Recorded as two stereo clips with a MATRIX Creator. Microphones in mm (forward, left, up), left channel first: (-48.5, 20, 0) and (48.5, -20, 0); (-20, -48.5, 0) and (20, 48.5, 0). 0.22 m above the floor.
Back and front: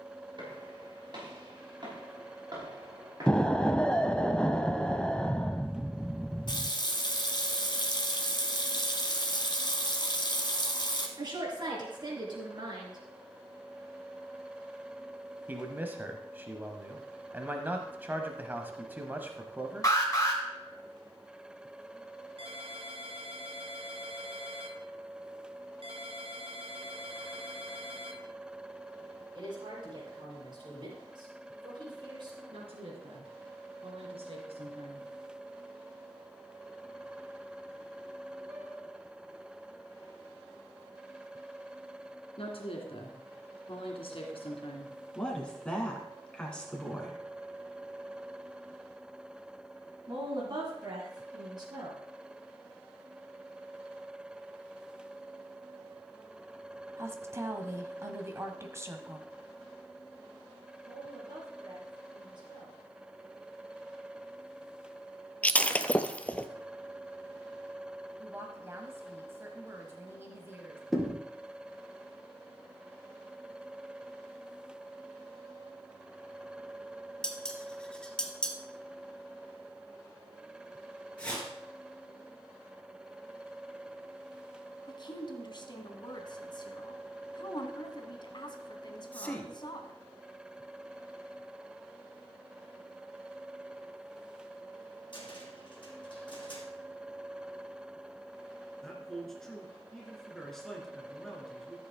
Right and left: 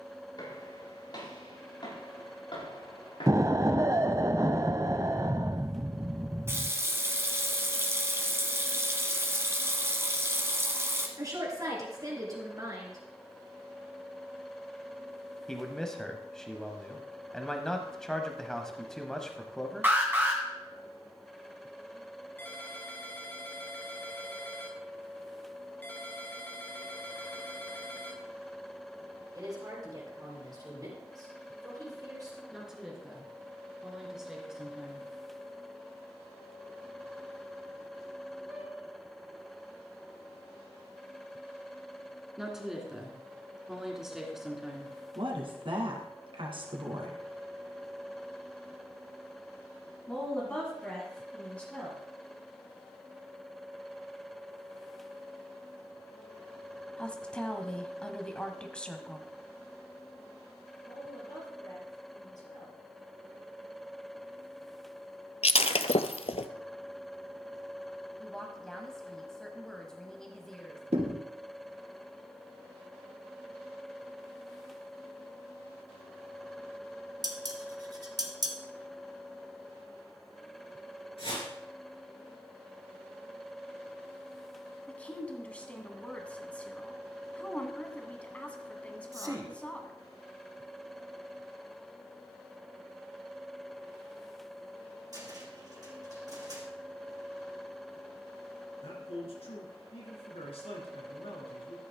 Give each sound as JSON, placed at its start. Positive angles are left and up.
{"t": 0.4, "sound": "footsteps", "azimuth_deg": -65, "distance_m": 6.5}
{"t": 3.3, "sound": "an explosion", "azimuth_deg": 85, "distance_m": 0.6}
{"t": 6.5, "sound": "a running tap", "azimuth_deg": 130, "distance_m": 1.1}
{"t": 11.2, "sound": "a woman speaking", "azimuth_deg": 15, "distance_m": 3.5}
{"t": 15.5, "sound": "a man speaking", "azimuth_deg": -35, "distance_m": 0.9}
{"t": 19.8, "sound": "an alarm", "azimuth_deg": 125, "distance_m": 2.0}
{"t": 22.4, "sound": "a ringtone", "azimuth_deg": -40, "distance_m": 1.6}
{"t": 29.3, "sound": "a woman speaking", "azimuth_deg": 15, "distance_m": 5.5}
{"t": 32.5, "sound": "a woman speaking", "azimuth_deg": -15, "distance_m": 3.0}
{"t": 38.5, "sound": "a piano", "azimuth_deg": 10, "distance_m": 5.0}
{"t": 42.4, "sound": "a woman speaking", "azimuth_deg": 155, "distance_m": 2.0}
{"t": 45.1, "sound": "a woman speaking", "azimuth_deg": 80, "distance_m": 2.5}
{"t": 50.1, "sound": "a woman speaking", "azimuth_deg": -40, "distance_m": 2.0}
{"t": 57.0, "sound": "a woman speaking", "azimuth_deg": -45, "distance_m": 1.0}
{"t": 60.9, "sound": "a woman speaking", "azimuth_deg": -65, "distance_m": 4.5}
{"t": 65.4, "sound": "breaking glass", "azimuth_deg": -125, "distance_m": 0.5}
{"t": 68.2, "sound": "a woman speaking", "azimuth_deg": -35, "distance_m": 1.0}
{"t": 70.9, "sound": "a thud", "azimuth_deg": 65, "distance_m": 2.5}
{"t": 77.2, "sound": "dishes clattering", "azimuth_deg": 80, "distance_m": 1.1}
{"t": 81.2, "sound": "a whoosh", "azimuth_deg": -125, "distance_m": 3.5}
{"t": 84.9, "sound": "a woman speaking", "azimuth_deg": 175, "distance_m": 1.4}
{"t": 89.1, "sound": "a man speaking", "azimuth_deg": 90, "distance_m": 1.3}
{"t": 95.1, "sound": "a cupboard door", "azimuth_deg": 120, "distance_m": 2.5}
{"t": 98.8, "sound": "a man speaking", "azimuth_deg": -115, "distance_m": 2.5}